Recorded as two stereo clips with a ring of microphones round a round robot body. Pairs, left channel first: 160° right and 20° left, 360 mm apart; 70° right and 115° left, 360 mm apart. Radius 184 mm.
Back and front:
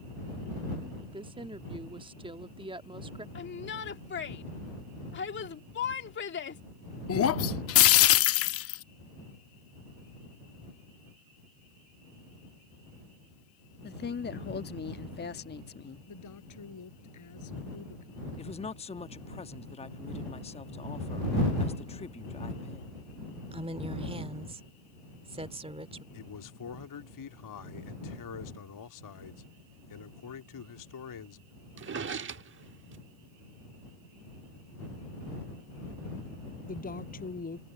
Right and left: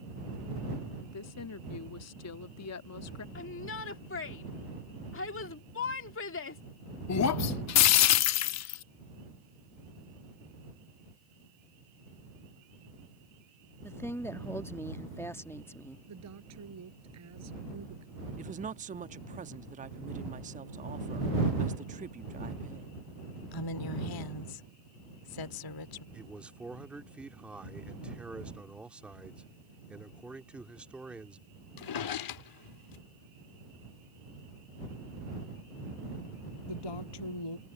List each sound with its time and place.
1.0 s a woman speaking: 50° right
3.4 s a shout: 110° right
7.1 s breaking glass: 110° right
13.8 s a woman speaking: 145° right
16.1 s a woman speaking: 160° left
18.4 s a woman speaking: 150° left
23.5 s a woman speaking: 50° right
26.1 s a man speaking: 160° right
31.8 s a drawer: 35° right
36.7 s a woman speaking: 90° right